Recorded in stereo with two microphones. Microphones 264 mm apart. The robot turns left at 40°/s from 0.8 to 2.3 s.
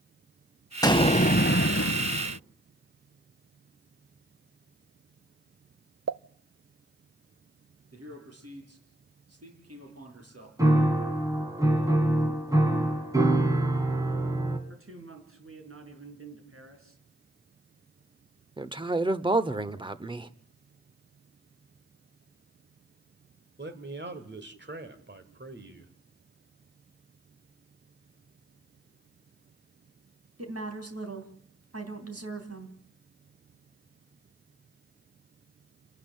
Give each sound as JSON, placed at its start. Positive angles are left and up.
{"t": 0.8, "sound": "an explosion", "azimuth_deg": 165, "distance_m": 0.7}
{"t": 6.1, "sound": "a pop", "side_deg": -75, "distance_m": 0.5}
{"t": 7.9, "sound": "a man speaking", "side_deg": -65, "distance_m": 7.5}
{"t": 10.6, "sound": "a piano", "side_deg": -15, "distance_m": 3.0}
{"t": 14.7, "sound": "a man speaking", "side_deg": -55, "distance_m": 4.5}
{"t": 18.6, "sound": "a man speaking", "side_deg": -20, "distance_m": 0.9}
{"t": 23.6, "sound": "a man speaking", "side_deg": -40, "distance_m": 1.9}
{"t": 30.4, "sound": "a woman speaking", "side_deg": -65, "distance_m": 3.0}